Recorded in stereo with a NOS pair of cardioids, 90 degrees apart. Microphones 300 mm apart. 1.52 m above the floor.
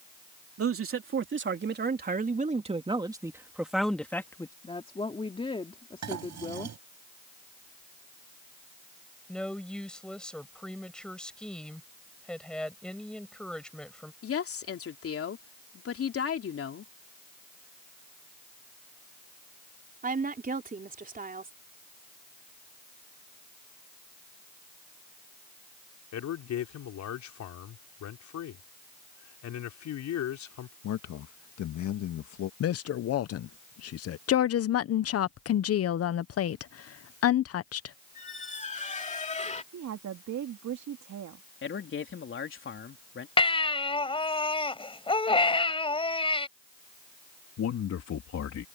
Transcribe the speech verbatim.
Those who set forth this argument are entirely willing to acknowledge the profound effect which... That's what we did, asserted Will. No useless or premature scheme had had any encouragement from... Yes, answered Theo, but he died, you know. I am not guilty, Mister Styles. Edward gave him a large farm, rent-free. And in a few years, Humphrey Martov demanding the floor. Mister Walton, she said. George's mutton chop congealed on the plate, untouched. He has a big, bushy tail. Edward gave him a large farm, rent... Wonderful party.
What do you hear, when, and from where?
0.6 s a man speaking: 50° right; by 4.5 s 10° left
4.6 s a woman speaking: 20° left
6.0 s dishes clattering: 65° right
9.3 s a woman speaking: 5° left
14.2 s a woman speaking: 50° left
20.0 s a woman speaking: 30° right
26.1 s a man speaking: 70° left
30.8 s a man speaking: 70° left
32.6 s a man speaking: 50° left
34.3 s a woman speaking: 50° left
38.1 s a squeak: 25° left
39.7 s a woman speaking: 65° right
41.6 s a man speaking: 40° left
43.4 s a baby crying: 20° left
47.6 s a man speaking: 60° left